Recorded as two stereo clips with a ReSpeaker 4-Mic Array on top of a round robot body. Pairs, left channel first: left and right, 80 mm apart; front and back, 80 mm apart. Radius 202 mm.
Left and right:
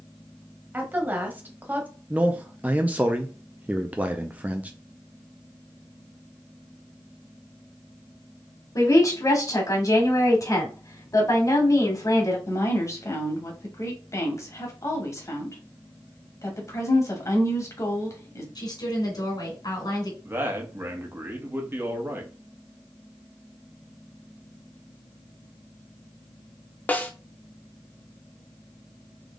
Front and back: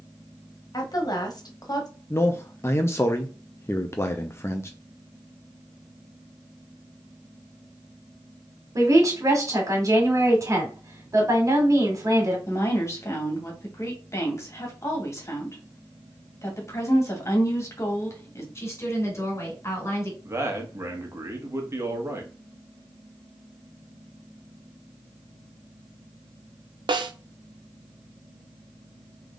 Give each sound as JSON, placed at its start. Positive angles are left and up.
{"t": 0.7, "sound": "a woman speaking", "azimuth_deg": -25, "distance_m": 1.7}
{"t": 2.1, "sound": "a man speaking", "azimuth_deg": -30, "distance_m": 0.9}
{"t": 8.8, "sound": "a woman speaking", "azimuth_deg": 135, "distance_m": 2.5}
{"t": 12.5, "sound": "a woman speaking", "azimuth_deg": 50, "distance_m": 2.0}
{"t": 18.6, "sound": "a woman speaking", "azimuth_deg": 55, "distance_m": 2.5}
{"t": 20.2, "sound": "a man speaking", "azimuth_deg": -140, "distance_m": 1.7}
{"t": 26.9, "sound": "a snare drum", "azimuth_deg": 160, "distance_m": 0.7}